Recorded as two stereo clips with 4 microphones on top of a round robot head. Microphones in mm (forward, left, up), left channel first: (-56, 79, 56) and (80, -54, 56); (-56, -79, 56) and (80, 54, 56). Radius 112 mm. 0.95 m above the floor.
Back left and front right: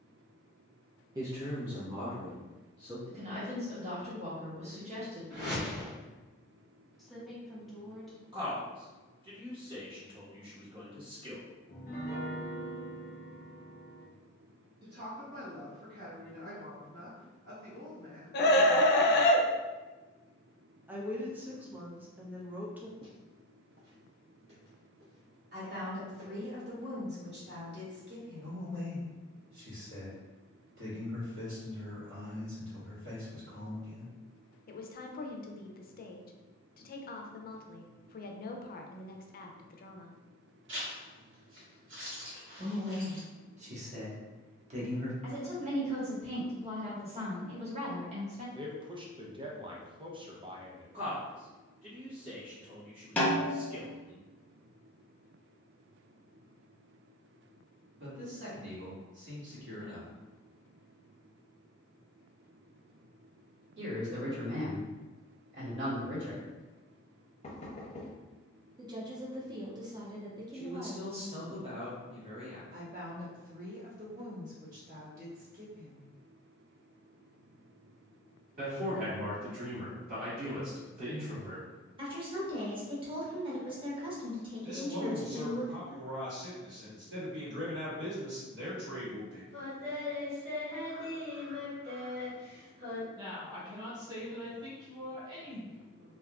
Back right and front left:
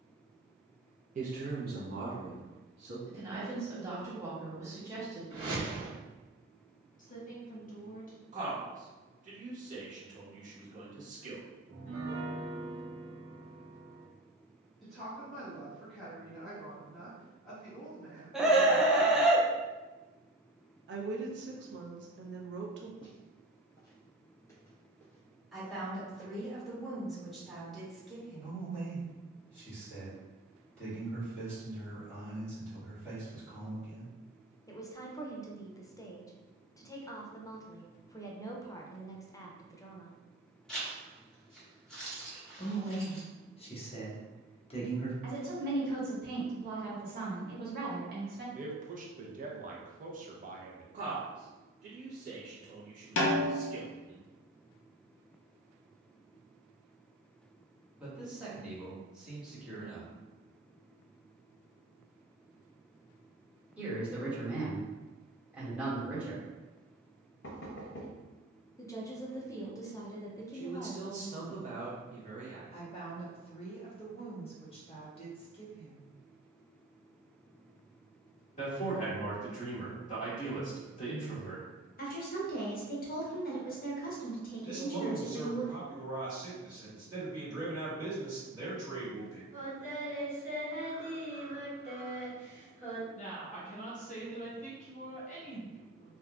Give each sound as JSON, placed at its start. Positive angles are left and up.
{"t": 1.1, "sound": "a man speaking", "azimuth_deg": 15, "distance_m": 0.7}
{"t": 3.1, "sound": "a woman speaking", "azimuth_deg": -20, "distance_m": 0.9}
{"t": 5.3, "sound": "a whoosh", "azimuth_deg": -20, "distance_m": 1.3}
{"t": 7.0, "sound": "a woman speaking", "azimuth_deg": -135, "distance_m": 1.1}
{"t": 8.3, "sound": "a man speaking", "azimuth_deg": 10, "distance_m": 1.4}
{"t": 11.7, "sound": "a piano", "azimuth_deg": 90, "distance_m": 0.8}
{"t": 14.8, "sound": "a woman speaking", "azimuth_deg": -45, "distance_m": 1.1}
{"t": 18.3, "sound": "a scream", "azimuth_deg": 130, "distance_m": 0.7}
{"t": 20.9, "sound": "a woman speaking", "azimuth_deg": 35, "distance_m": 0.8}
{"t": 23.0, "sound": "footsteps", "azimuth_deg": -90, "distance_m": 1.0}
{"t": 25.5, "sound": "a woman speaking", "azimuth_deg": -45, "distance_m": 1.7}
{"t": 28.4, "sound": "a man speaking", "azimuth_deg": -45, "distance_m": 1.9}
{"t": 34.7, "sound": "a woman speaking", "azimuth_deg": 155, "distance_m": 0.5}
{"t": 40.7, "sound": "a zipper", "azimuth_deg": -50, "distance_m": 2.0}
{"t": 42.6, "sound": "a man speaking", "azimuth_deg": -85, "distance_m": 0.9}
{"t": 45.2, "sound": "a woman speaking", "azimuth_deg": 10, "distance_m": 1.6}
{"t": 48.5, "sound": "a man speaking", "azimuth_deg": 15, "distance_m": 0.8}
{"t": 50.9, "sound": "a man speaking", "azimuth_deg": 10, "distance_m": 1.0}
{"t": 53.2, "sound": "a snare drum", "azimuth_deg": -140, "distance_m": 0.6}
{"t": 58.0, "sound": "a man speaking", "azimuth_deg": -40, "distance_m": 1.7}
{"t": 63.8, "sound": "a man speaking", "azimuth_deg": -35, "distance_m": 1.9}
{"t": 67.4, "sound": "knocking", "azimuth_deg": -165, "distance_m": 0.6}
{"t": 68.8, "sound": "a woman speaking", "azimuth_deg": -85, "distance_m": 0.5}
{"t": 70.5, "sound": "a man speaking", "azimuth_deg": 5, "distance_m": 0.9}
{"t": 72.7, "sound": "a woman speaking", "azimuth_deg": -80, "distance_m": 1.3}
{"t": 78.6, "sound": "a man speaking", "azimuth_deg": -80, "distance_m": 1.6}
{"t": 82.0, "sound": "a woman speaking", "azimuth_deg": -105, "distance_m": 1.1}
{"t": 84.6, "sound": "a man speaking", "azimuth_deg": -35, "distance_m": 1.7}
{"t": 89.5, "sound": "singing", "azimuth_deg": -35, "distance_m": 1.7}
{"t": 93.2, "sound": "a woman speaking", "azimuth_deg": -105, "distance_m": 0.7}